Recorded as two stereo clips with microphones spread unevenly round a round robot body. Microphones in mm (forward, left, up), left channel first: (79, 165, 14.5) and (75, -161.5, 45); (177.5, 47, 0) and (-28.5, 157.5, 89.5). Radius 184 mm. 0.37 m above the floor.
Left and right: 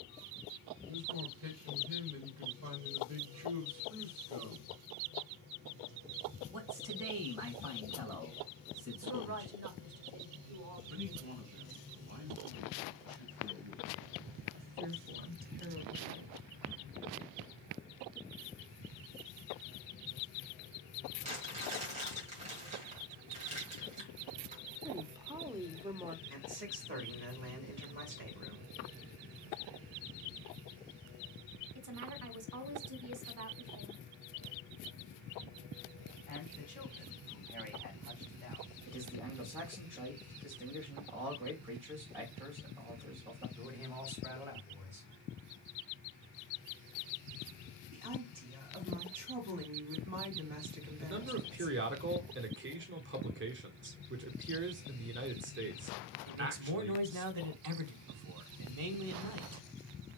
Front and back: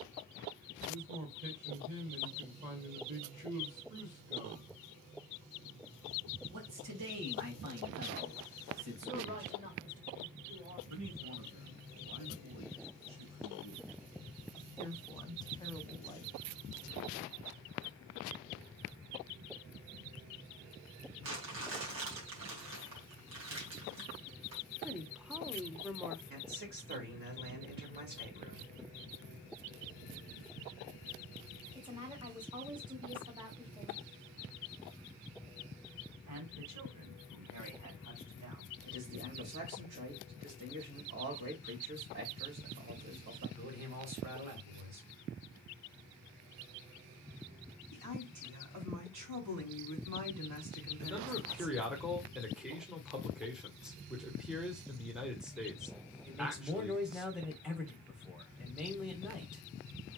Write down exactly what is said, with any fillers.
There's more pitch in him than you can find in a big chew of spruce gum. What's today, my fine fellow? Since you're right enough, Mister King, you are beneath one of them. I know. Fearful and terrible sight. Pretty Polly remarked. At six thirty, Ned Land entered my stateroom. It's a matter I was always dubious about with him. And the children whom Harry had touched down. It is the Anglo-Saxon trait distinguishing all great preachers, actors, and authors of the good him all spraddled out, boys. The idea of my troubling you with my domestic affairs. The number of periodical and occasional publications which appears in the United States it makes more noise now than it ever did before, and mainly at night.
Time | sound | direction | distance
0.9 | a man speaking | 135° right | 1.4 m
6.5 | a man speaking | 175° right | 2.5 m
9.0 | a woman speaking | 135° right | 1.5 m
10.9 | a man speaking | 155° right | 2.5 m
14.5 | a woman speaking | 40° right | 1.3 m
21.2 | crumpling | 160° right | 1.8 m
24.8 | a woman speaking | 20° right | 0.8 m
26.3 | a man speaking | 145° right | 2 m
31.8 | a woman speaking | 120° right | 1.1 m
36.3 | a man speaking | 150° left | 2.5 m
38.9 | a man speaking | 165° right | 2.5 m
43.6 | a man speaking | straight behind | 3 m
47.9 | a woman speaking | 170° right | 2.5 m
51.0 | a man speaking | 80° right | 1.2 m
56.3 | a man speaking | 105° right | 1.3 m